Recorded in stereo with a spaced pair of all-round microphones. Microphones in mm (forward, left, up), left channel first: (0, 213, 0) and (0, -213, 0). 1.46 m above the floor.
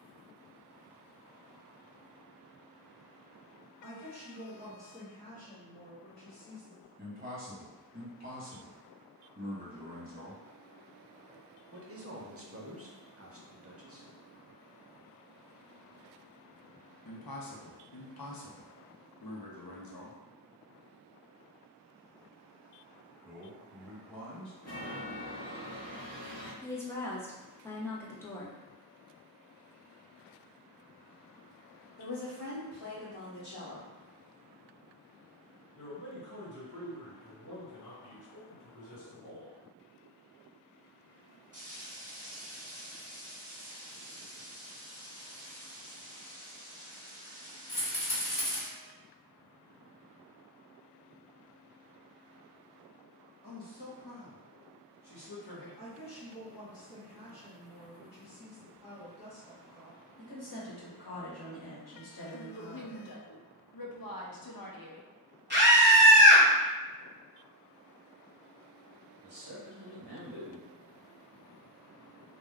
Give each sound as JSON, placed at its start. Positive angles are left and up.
{"t": 3.8, "sound": "a woman speaking", "side_deg": -50, "distance_m": 0.8}
{"t": 7.0, "sound": "a man speaking", "side_deg": -20, "distance_m": 1.3}
{"t": 11.7, "sound": "a man speaking", "side_deg": -35, "distance_m": 0.6}
{"t": 17.1, "sound": "a man speaking", "side_deg": 55, "distance_m": 0.6}
{"t": 23.2, "sound": "a man speaking", "side_deg": 0, "distance_m": 0.9}
{"t": 24.6, "sound": "a chime", "side_deg": 35, "distance_m": 1.5}
{"t": 26.6, "sound": "a woman speaking", "side_deg": 5, "distance_m": 0.6}
{"t": 32.0, "sound": "a woman speaking", "side_deg": 60, "distance_m": 0.7}
{"t": 35.8, "sound": "a man speaking", "side_deg": 45, "distance_m": 1.4}
{"t": 41.5, "sound": "frying", "side_deg": -20, "distance_m": 1.3}
{"t": 47.7, "sound": "a rattle", "side_deg": 50, "distance_m": 1.1}
{"t": 53.4, "sound": "a man speaking", "side_deg": 65, "distance_m": 0.9}
{"t": 55.8, "sound": "a woman speaking", "side_deg": 50, "distance_m": 1.3}
{"t": 60.2, "sound": "a woman speaking", "side_deg": 60, "distance_m": 1.0}
{"t": 62.3, "sound": "a woman speaking", "side_deg": 55, "distance_m": 0.6}
{"t": 65.5, "sound": "a scream", "side_deg": -25, "distance_m": 1.2}
{"t": 69.2, "sound": "a man speaking", "side_deg": -50, "distance_m": 0.7}